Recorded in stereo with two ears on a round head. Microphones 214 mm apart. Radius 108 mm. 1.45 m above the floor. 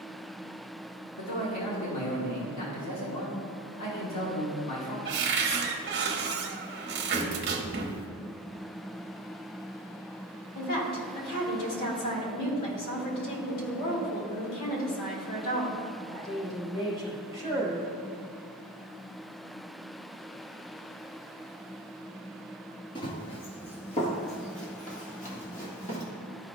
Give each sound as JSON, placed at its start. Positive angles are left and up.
{"t": 1.1, "sound": "a man speaking", "side_deg": 75, "distance_m": 2.5}
{"t": 5.0, "sound": "a cupboard door", "side_deg": -50, "distance_m": 1.0}
{"t": 10.6, "sound": "a woman speaking", "side_deg": 70, "distance_m": 2.5}
{"t": 16.1, "sound": "a woman speaking", "side_deg": 25, "distance_m": 3.0}
{"t": 22.9, "sound": "running footsteps", "side_deg": 20, "distance_m": 1.5}